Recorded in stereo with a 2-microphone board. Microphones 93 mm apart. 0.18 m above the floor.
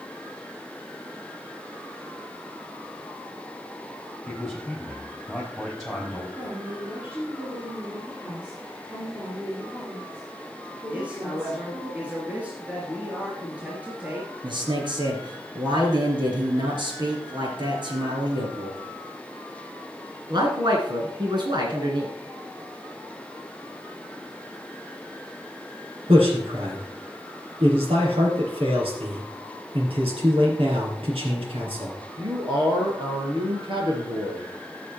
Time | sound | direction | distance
4.3 | a man speaking | centre (ahead or behind) | 5.5 m
6.4 | a woman speaking | 10° right (ahead or behind) | 4.5 m
10.9 | a man speaking | 15° right (ahead or behind) | 3 m
14.4 | a man speaking | 50° right (ahead or behind) | 3.5 m
20.3 | a man speaking | 45° right (ahead or behind) | 2 m
26.1 | a man speaking | 65° right (ahead or behind) | 4.5 m
32.2 | a man speaking | 55° right (ahead or behind) | 3.5 m